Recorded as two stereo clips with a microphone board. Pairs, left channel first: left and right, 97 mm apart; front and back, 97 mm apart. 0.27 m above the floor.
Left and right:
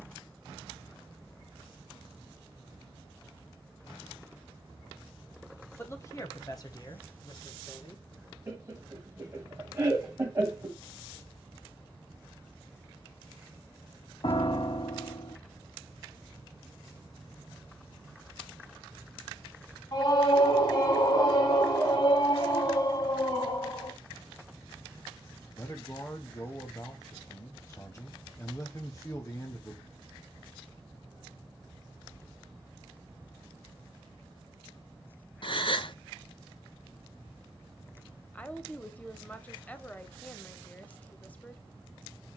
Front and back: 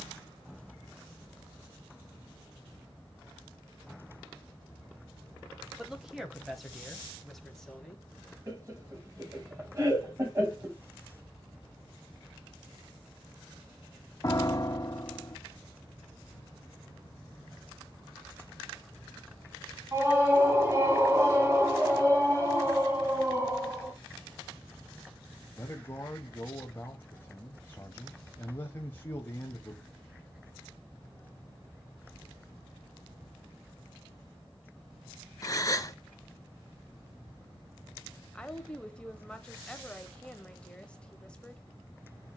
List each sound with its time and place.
5.8 s a man speaking: 105° left, 1.5 m; by 8.1 s 85° left, 2.5 m
8.5 s laughter: 140° right, 2 m
14.2 s a piano: 55° left, 0.6 m
19.9 s a scream: 125° left, 3 m
25.6 s a man speaking: 55° left, 1.2 m
35.4 s a gasp: 55° left, 0.8 m
38.3 s a woman speaking: 55° left, 1.1 m